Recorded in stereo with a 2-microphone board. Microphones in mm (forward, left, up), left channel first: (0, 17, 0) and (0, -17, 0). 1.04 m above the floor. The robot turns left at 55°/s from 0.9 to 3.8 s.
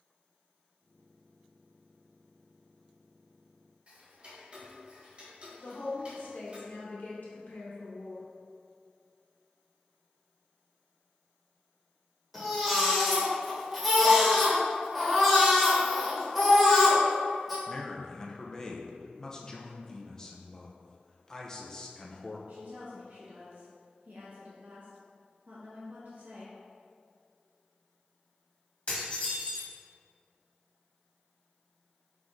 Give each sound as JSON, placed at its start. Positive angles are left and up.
{"t": 3.9, "sound": "ticking", "side_deg": -35, "distance_m": 0.8}
{"t": 5.6, "sound": "a woman speaking", "side_deg": 60, "distance_m": 1.1}
{"t": 12.3, "sound": "a baby crying", "side_deg": -5, "distance_m": 1.3}
{"t": 17.7, "sound": "a man speaking", "side_deg": 20, "distance_m": 0.5}
{"t": 22.5, "sound": "a woman speaking", "side_deg": -60, "distance_m": 0.6}
{"t": 28.9, "sound": "dishes clattering", "side_deg": 45, "distance_m": 1.4}